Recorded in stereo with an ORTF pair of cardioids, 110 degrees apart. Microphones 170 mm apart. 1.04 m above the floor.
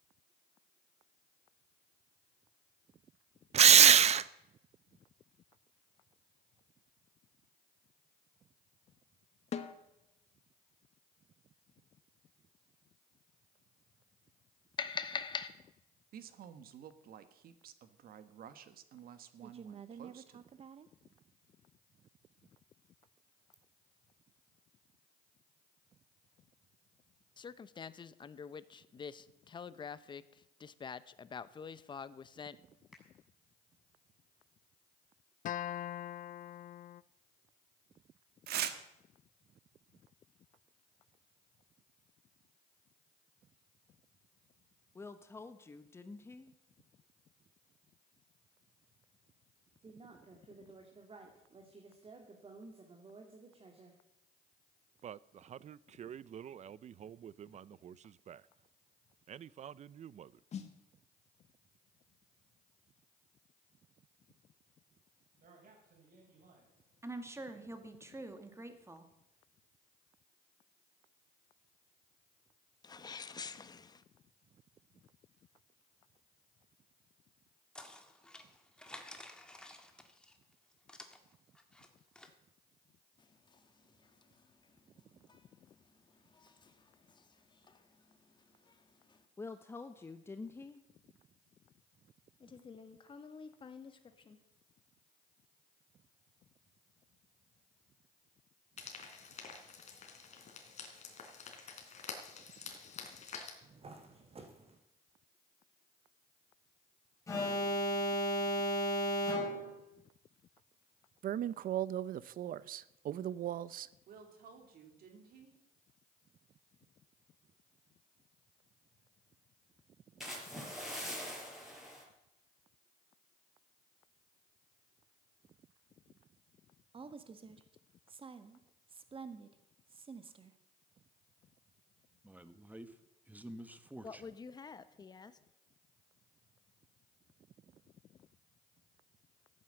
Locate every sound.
3.5 s a drill: 40° right, 0.6 m
9.5 s a snare drum: 40° left, 1.4 m
14.8 s tapping: 30° left, 1.2 m
16.1 s a woman speaking: 65° right, 1.5 m
19.4 s a woman speaking: 35° right, 0.6 m
23.5 s a ringtone: 25° right, 2.5 m
27.4 s a man speaking: 30° left, 0.8 m
32.9 s a finger snap: straight ahead, 7.5 m
35.5 s a guitar: 55° left, 0.5 m
38.5 s tearing paper: 70° right, 1.4 m
45.0 s a woman speaking: 15° left, 1.2 m
49.8 s a woman speaking: 35° right, 2.5 m
55.0 s a man speaking: 45° right, 0.5 m
60.5 s a snare drum: 45° left, 1.8 m
65.4 s a man speaking: 55° right, 5.5 m
67.0 s a woman speaking: 15° right, 2 m
72.8 s a sneeze: 25° left, 1.1 m
77.8 s knocking: 5° left, 1.8 m
83.2 s whispering: 25° left, 2 m
89.4 s a woman speaking: 15° left, 0.8 m
92.4 s a woman speaking: 30° left, 1.9 m
98.8 s frying: 45° left, 3.5 m
103.6 s footsteps: 35° right, 3.5 m
107.3 s an alarm: 20° left, 4.5 m
111.2 s a woman speaking: 60° right, 0.7 m
114.1 s a woman speaking: 65° right, 3 m
120.2 s a splash: straight ahead, 5.5 m
126.9 s a woman speaking: 35° right, 1.7 m
132.2 s a man speaking: 10° right, 1.2 m
134.0 s a woman speaking: 25° left, 1.2 m